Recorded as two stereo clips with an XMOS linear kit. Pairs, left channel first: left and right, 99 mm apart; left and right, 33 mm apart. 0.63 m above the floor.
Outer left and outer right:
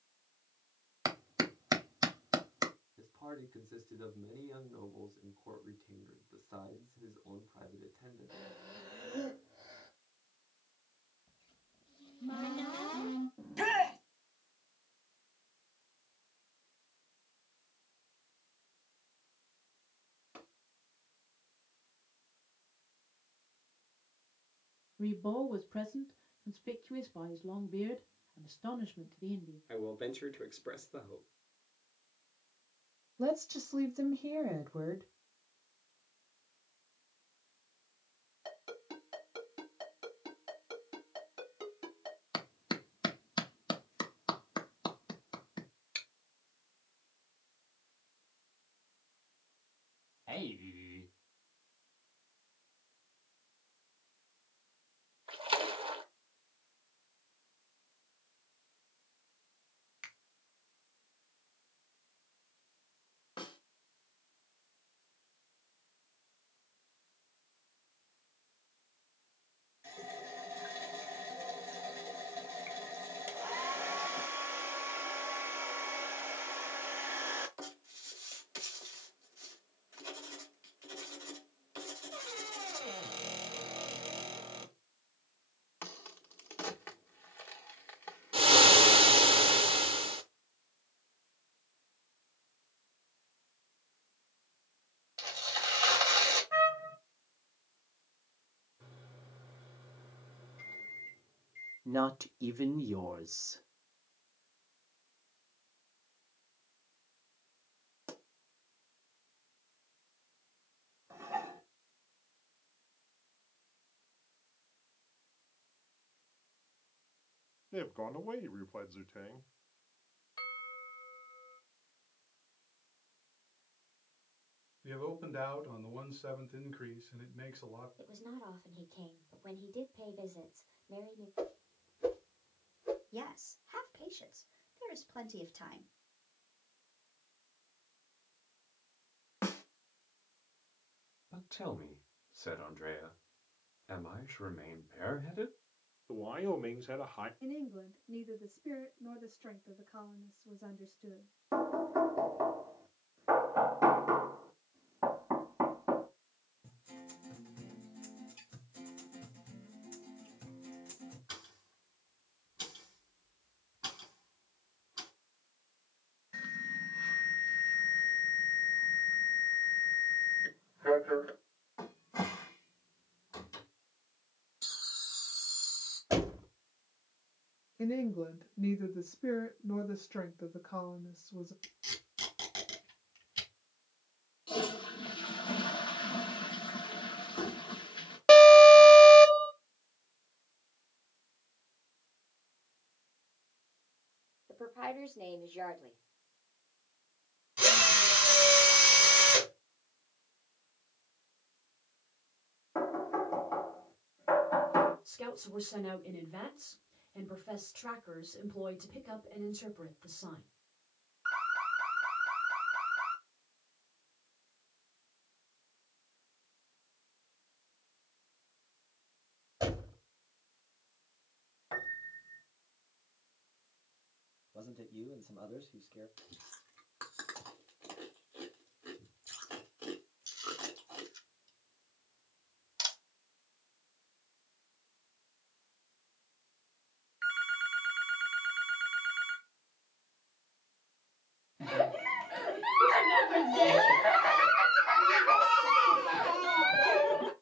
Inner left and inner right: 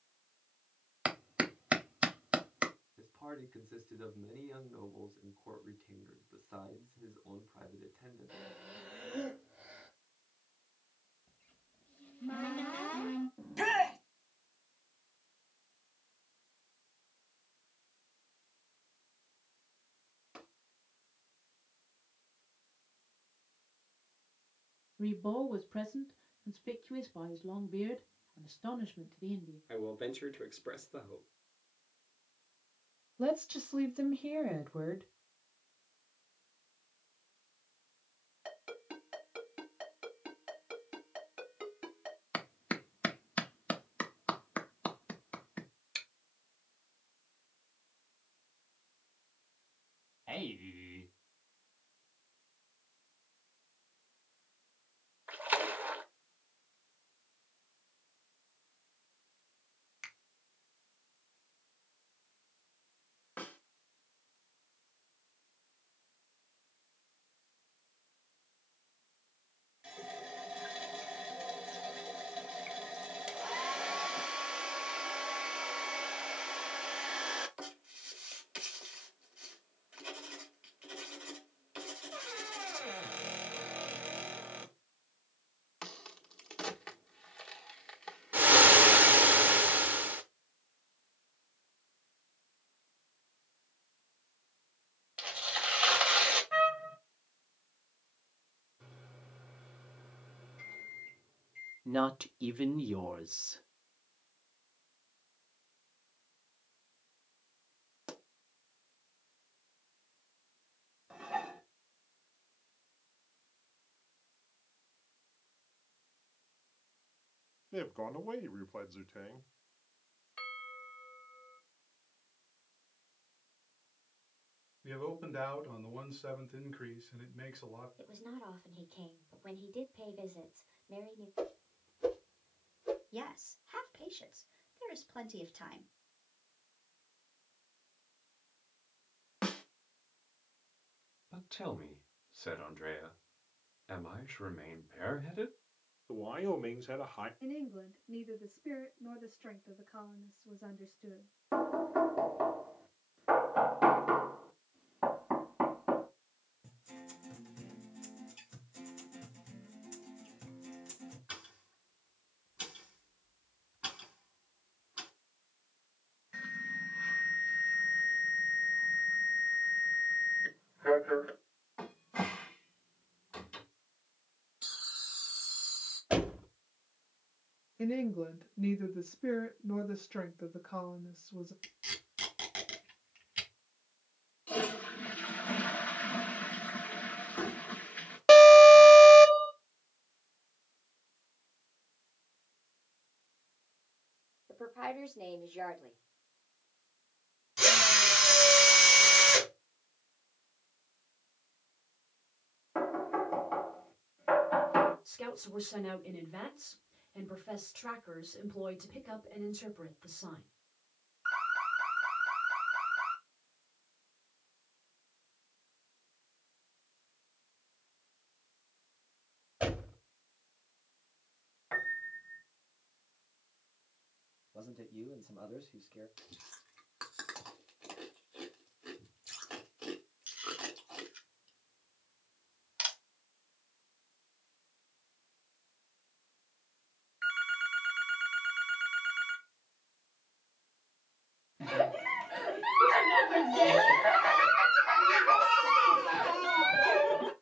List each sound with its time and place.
1.1 s a clap: 40° right (ahead or behind), 0.8 m
3.0 s a man speaking: 40° right (ahead or behind), 2 m
8.3 s breathing: 45° right (ahead or behind), 2 m
11.3 s a cupboard door: 65° left (ahead or behind), 0.9 m
13.4 s a shout: 5° right (ahead or behind), 1.3 m
20.4 s tapping: 20° right (ahead or behind), 3 m
25.0 s a woman speaking: 5° left (ahead or behind), 1.1 m
29.7 s a man speaking: 5° left (ahead or behind), 1.8 m
33.2 s a woman speaking: 35° right (ahead or behind), 0.8 m
38.5 s a ringtone: 45° right (ahead or behind), 3.5 m
42.3 s a clap: 55° left (ahead or behind), 0.6 m
46.0 s chewing: 15° left (ahead or behind), 1.1 m
50.3 s a man speaking: 35° right (ahead or behind), 3.5 m
55.3 s a splash: 75° right (ahead or behind), 0.6 m
60.0 s a finger snap: 15° right (ahead or behind), 1.0 m
63.4 s a snare drum: 65° left (ahead or behind), 1.4 m
69.8 s a running tap: 30° right (ahead or behind), 1.4 m
73.3 s a hair dryer: 25° right (ahead or behind), 0.6 m
77.6 s writing: 35° right (ahead or behind), 2 m
82.1 s a squeak: 70° right (ahead or behind), 1.1 m
85.8 s a crack: 25° left (ahead or behind), 1.0 m
88.3 s frying: 85° right, 0.6 m
95.2 s tearing paper: 40° right (ahead or behind), 1.8 m
96.5 s a trumpet: 30° right (ahead or behind), 0.7 m
98.8 s a microwave: 20° right (ahead or behind), 2.5 m
101.8 s a woman speaking: 35° right (ahead or behind), 0.6 m
108.1 s a pop: 25° right (ahead or behind), 0.7 m
111.1 s dishes clattering: 30° right (ahead or behind), 0.7 m
117.7 s a man speaking: 10° left (ahead or behind), 0.6 m
120.4 s a bell: 45° left (ahead or behind), 1.1 m
124.8 s a man speaking: 20° right (ahead or behind), 3 m
128.0 s a woman speaking: 35° right (ahead or behind), 1.9 m
131.4 s a whoosh: 20° right (ahead or behind), 1.9 m
133.1 s a woman speaking: 30° right (ahead or behind), 1.5 m
139.4 s a snare drum: 25° left (ahead or behind), 0.8 m
141.3 s a man speaking: 30° left (ahead or behind), 1.3 m
146.1 s a man speaking: 10° right (ahead or behind), 0.8 m
147.4 s a woman speaking: 35° right (ahead or behind), 3 m
151.5 s knocking: 30° right (ahead or behind), 0.6 m
156.6 s a guitar: 20° right (ahead or behind), 3 m
161.3 s a pop: 45° right (ahead or behind), 3.5 m
166.3 s an alarm: 30° right (ahead or behind), 3 m
171.8 s a cupboard door: 40° left (ahead or behind), 1.0 m
174.6 s laughter: 35° right (ahead or behind), 3 m
176.1 s a door slam: 35° right (ahead or behind), 0.9 m
177.8 s a woman speaking: 25° left (ahead or behind), 0.8 m
181.6 s tape being pulled: 50° right (ahead or behind), 2 m
184.5 s a toilet flushing: 60° left (ahead or behind), 0.6 m
188.3 s an alarm: 10° left (ahead or behind), 0.6 m
194.5 s a woman speaking: 25° right (ahead or behind), 2 m
197.6 s a drill: 20° right (ahead or behind), 2.5 m
202.8 s knocking: 35° left (ahead or behind), 1.1 m
205.1 s a woman speaking: 10° right (ahead or behind), 2.0 m
211.2 s an alarm: 5° right (ahead or behind), 1.4 m
219.6 s a door slam: 45° right (ahead or behind), 1.9 m
221.7 s a piano: 60° left (ahead or behind), 1.4 m
224.5 s a man speaking: 30° right (ahead or behind), 3 m
226.2 s chewing: 25° right (ahead or behind), 1.9 m
230.3 s a camera shutter: 45° right (ahead or behind), 1.0 m
237.2 s a phone ringing: 10° right (ahead or behind), 2 m
241.6 s a giggle: centre (ahead or behind), 0.9 m